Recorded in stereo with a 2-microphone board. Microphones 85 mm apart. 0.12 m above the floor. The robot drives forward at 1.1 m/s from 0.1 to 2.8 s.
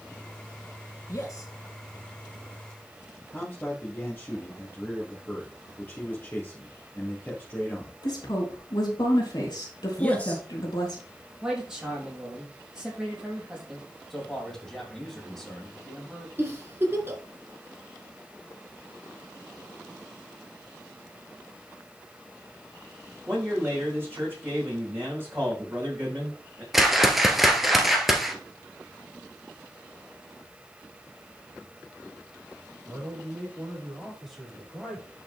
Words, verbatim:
Yes. Comstock began shooting at the rear of the herd, which he was chasing, and they kept straight on. This pope was Boniface, the fourth yes. after the Blessed. Quite a charming woman, separated from her husband. So far as the Japanese are concerned, the emperor... One year later, this church gave a unanimous call to Brother Goodman. Why don't you make one of your officers the private?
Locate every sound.
1.1 s a man speaking: 40° left (ahead or behind), 1.5 m
3.3 s a man speaking: 25° left (ahead or behind), 2.5 m
8.0 s a woman speaking: 60° left (ahead or behind), 4 m
10.0 s a man speaking: 15° left (ahead or behind), 1.5 m
11.4 s a man speaking: 10° right (ahead or behind), 4.5 m
14.1 s a man speaking: 5° left (ahead or behind), 4.5 m
16.4 s a giggle: 30° right (ahead or behind), 1.7 m
23.3 s a man speaking: 25° right (ahead or behind), 6.5 m
26.7 s a whoosh: 5° right (ahead or behind), 1.4 m
32.9 s a man speaking: 5° right (ahead or behind), 5.5 m